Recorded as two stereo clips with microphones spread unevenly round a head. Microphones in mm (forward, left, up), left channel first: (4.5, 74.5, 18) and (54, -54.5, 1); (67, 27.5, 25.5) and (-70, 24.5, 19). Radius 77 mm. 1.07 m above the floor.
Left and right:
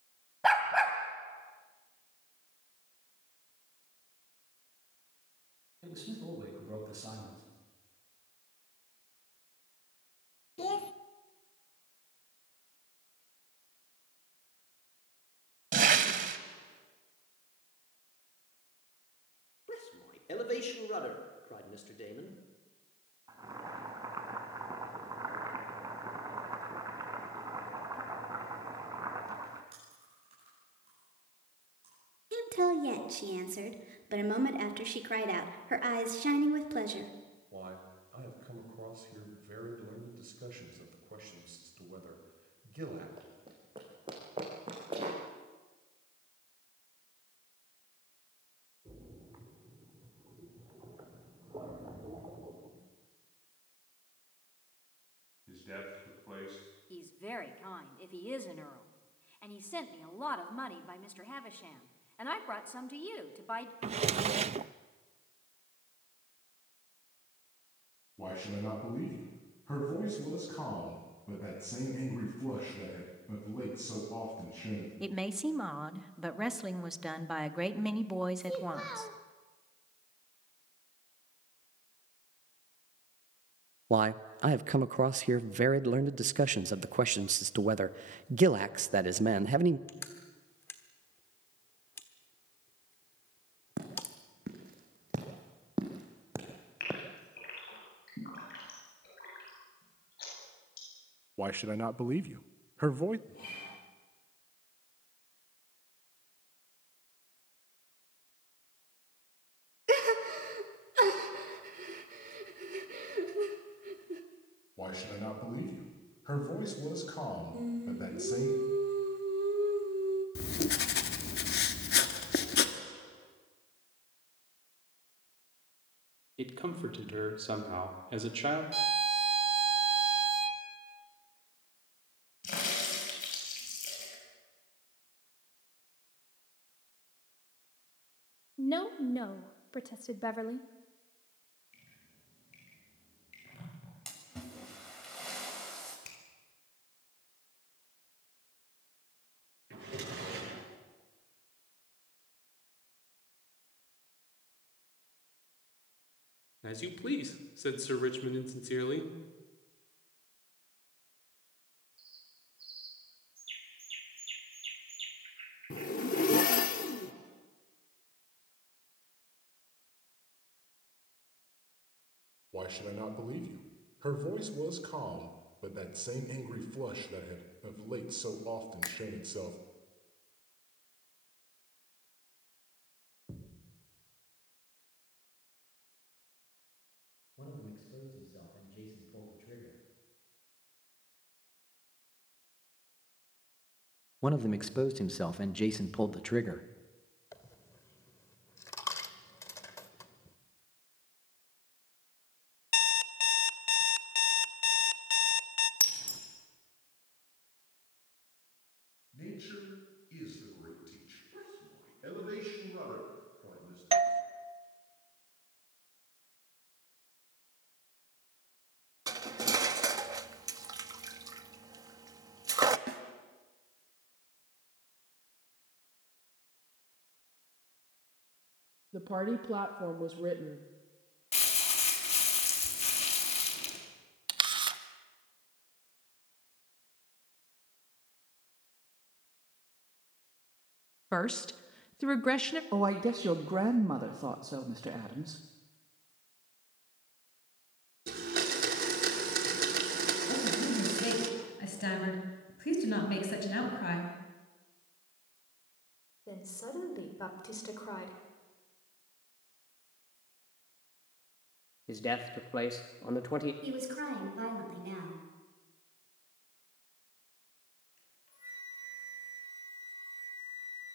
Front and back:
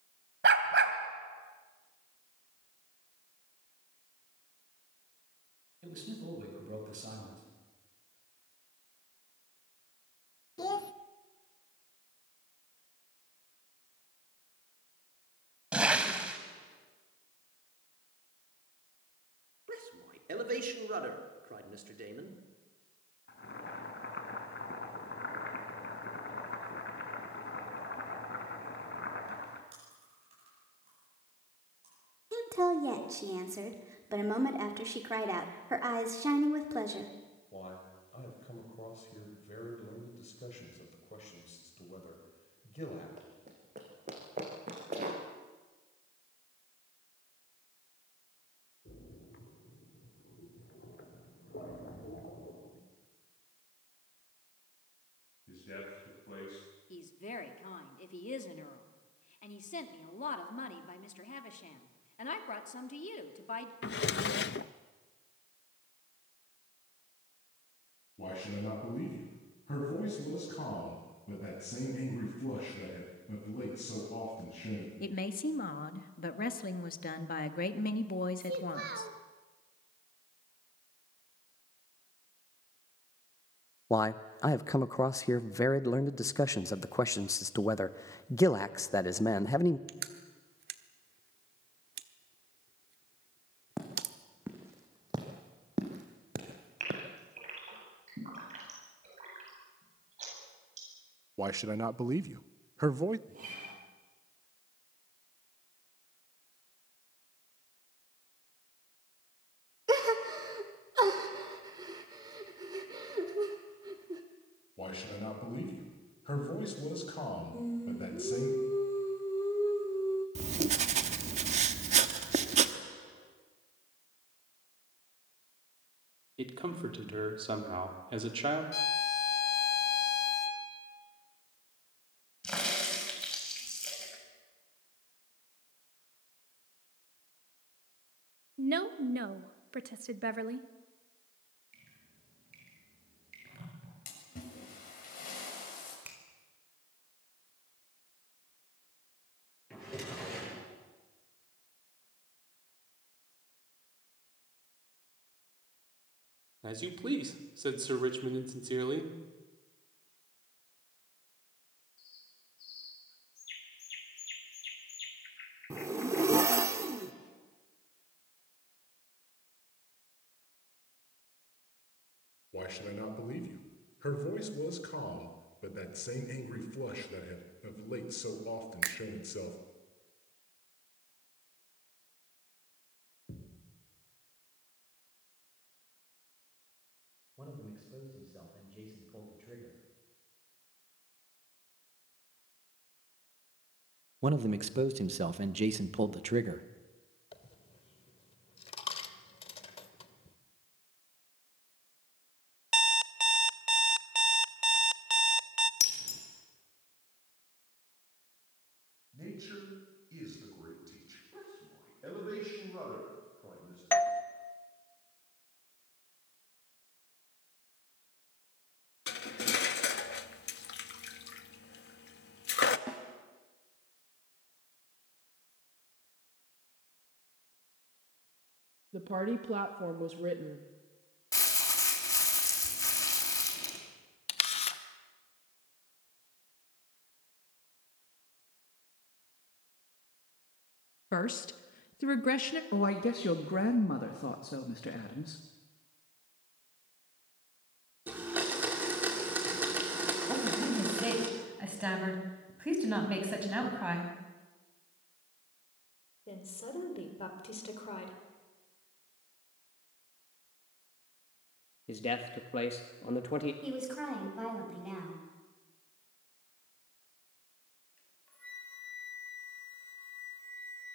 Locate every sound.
0.4 s a dog barking: 160° right, 2.5 m
5.8 s a man speaking: 140° right, 9 m
10.6 s a child speaking: 65° left, 0.9 m
15.7 s a whoosh: 95° right, 1.2 m
19.7 s a man speaking: 165° left, 3.5 m
23.3 s boiling: straight ahead, 3.5 m
29.7 s chewing: 125° right, 9.5 m
32.3 s a woman speaking: 110° right, 2.5 m
37.5 s a man speaking: 50° right, 6 m
43.2 s running footsteps: 130° right, 4 m
48.9 s a splash: 5° right, 4 m
55.5 s a man speaking: 20° left, 6 m
56.9 s a woman speaking: 35° left, 2.5 m
63.8 s a drawer: 20° right, 0.5 m
68.2 s a man speaking: 40° left, 6.5 m
75.0 s a woman speaking: 20° left, 1.8 m
78.4 s a child speaking: 160° right, 3 m
83.9 s a man speaking: 70° right, 0.7 m
89.9 s crushing: 175° right, 1.1 m
93.8 s footsteps: 90° right, 3.5 m; by 97.0 s 160° right, 2.5 m
96.8 s a gasp: 145° left, 9 m
101.4 s a man speaking: 130° right, 0.5 m
103.3 s a guitar: 155° left, 9 m
109.9 s a gasp: 110° right, 2 m
114.8 s a man speaking: 50° left, 6.5 m
117.5 s singing: 75° right, 3 m
120.3 s writing: 140° left, 1.3 m
126.4 s a man speaking: 125° right, 3 m
128.7 s a violin: 20° right, 2.0 m
132.4 s a crack: 85° left, 6.5 m
138.6 s a woman speaking: straight behind, 1.1 m
141.7 s dripping: 165° left, 10 m
144.1 s a splash: 25° left, 7.5 m
146.1 s a finger snap: 105° left, 4.5 m
149.7 s a drawer: 90° right, 9.5 m
156.6 s a man speaking: 125° left, 2.5 m
162.0 s a bird: 20° right, 5 m
165.7 s a zipper: 110° left, 1.1 m
172.5 s a man speaking: 15° right, 3.5 m
178.8 s a finger snap: straight behind, 0.8 m
183.3 s a thud: 5° left, 5 m
187.4 s a man speaking: 100° left, 5.5 m
194.2 s a man speaking: 160° right, 1.0 m
197.3 s a dropped coin: 45° left, 1.5 m
202.7 s an alarm clock: 95° left, 0.8 m
205.8 s breaking glass: 35° left, 3 m
209.1 s a man speaking: 115° left, 8.5 m
211.3 s a man speaking: 100° right, 7.5 m
213.9 s a doorbell: 75° right, 1.2 m
219.1 s cutlery clinking: straight ahead, 0.9 m
222.9 s a snare drum: 95° right, 1.6 m
228.9 s a woman speaking: 130° right, 1.2 m
231.3 s crumpling: 65° left, 3 m
234.3 s a camera shutter: 35° right, 1.0 m
241.1 s a woman speaking: 25° left, 1.0 m
242.7 s a woman speaking: 5° right, 1.4 m
248.1 s a blender: 100° right, 2.5 m
250.3 s a woman speaking: 100° left, 6 m
256.3 s a woman speaking: 45° left, 4.5 m
261.9 s a man speaking: 45° left, 1.5 m
263.6 s a woman speaking: 95° right, 6 m
268.0 s a flute: 80° left, 7.5 m